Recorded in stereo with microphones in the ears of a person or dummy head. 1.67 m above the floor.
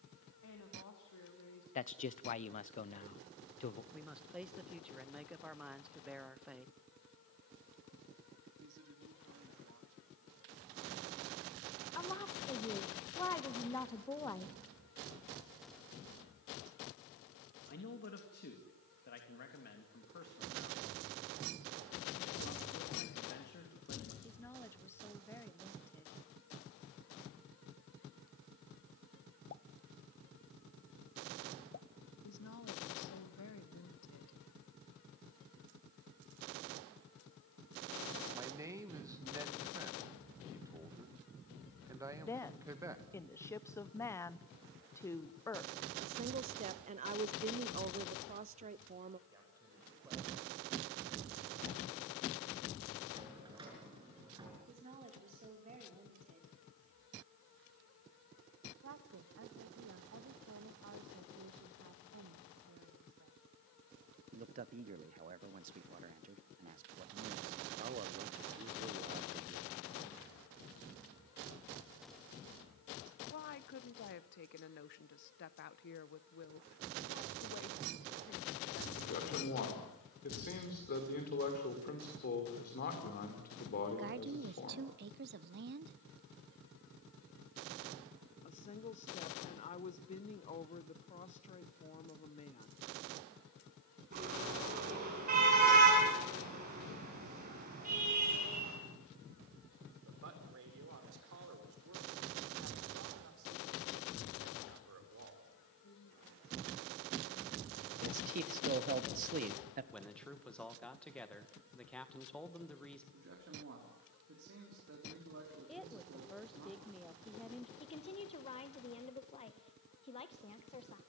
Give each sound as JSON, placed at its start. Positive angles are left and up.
{"t": 0.4, "sound": "a woman speaking", "side_deg": 75, "distance_m": 3.0}
{"t": 1.8, "sound": "a man speaking", "side_deg": 40, "distance_m": 0.8}
{"t": 3.9, "sound": "a man speaking", "side_deg": 0, "distance_m": 0.7}
{"t": 8.6, "sound": "a man speaking", "side_deg": -80, "distance_m": 3.0}
{"t": 11.9, "sound": "a woman speaking", "side_deg": 20, "distance_m": 1.4}
{"t": 17.7, "sound": "a man speaking", "side_deg": 50, "distance_m": 2.5}
{"t": 24.2, "sound": "a woman speaking", "side_deg": 10, "distance_m": 1.1}
{"t": 29.5, "sound": "a pop", "side_deg": 45, "distance_m": 0.6}
{"t": 32.2, "sound": "a woman speaking", "side_deg": 85, "distance_m": 2.0}
{"t": 38.3, "sound": "a man speaking", "side_deg": -10, "distance_m": 1.8}
{"t": 42.2, "sound": "a woman speaking", "side_deg": 15, "distance_m": 0.9}
{"t": 46.0, "sound": "a woman speaking", "side_deg": -35, "distance_m": 0.9}
{"t": 49.3, "sound": "a man speaking", "side_deg": -10, "distance_m": 8.0}
{"t": 53.1, "sound": "a drawer", "side_deg": -20, "distance_m": 6.5}
{"t": 54.7, "sound": "a woman speaking", "side_deg": -30, "distance_m": 5.5}
{"t": 58.8, "sound": "a woman speaking", "side_deg": -70, "distance_m": 1.6}
{"t": 64.3, "sound": "a man speaking", "side_deg": -35, "distance_m": 0.7}
{"t": 67.8, "sound": "a man speaking", "side_deg": -45, "distance_m": 0.9}
{"t": 73.3, "sound": "a woman speaking", "side_deg": 55, "distance_m": 1.0}
{"t": 79.0, "sound": "a man speaking", "side_deg": 50, "distance_m": 5.5}
{"t": 83.9, "sound": "a woman speaking", "side_deg": -60, "distance_m": 0.9}
{"t": 88.5, "sound": "a woman speaking", "side_deg": 35, "distance_m": 1.0}
{"t": 94.1, "sound": "a car horn", "side_deg": -35, "distance_m": 8.0}
{"t": 100.0, "sound": "a man speaking", "side_deg": -65, "distance_m": 4.5}
{"t": 105.8, "sound": "a woman speaking", "side_deg": 55, "distance_m": 3.0}
{"t": 108.0, "sound": "a man speaking", "side_deg": -50, "distance_m": 1.6}
{"t": 109.9, "sound": "a man speaking", "side_deg": 10, "distance_m": 2.0}
{"t": 113.1, "sound": "a man speaking", "side_deg": -60, "distance_m": 5.0}
{"t": 115.7, "sound": "a woman speaking", "side_deg": 5, "distance_m": 0.6}
{"t": 117.8, "sound": "a woman speaking", "side_deg": 30, "distance_m": 1.9}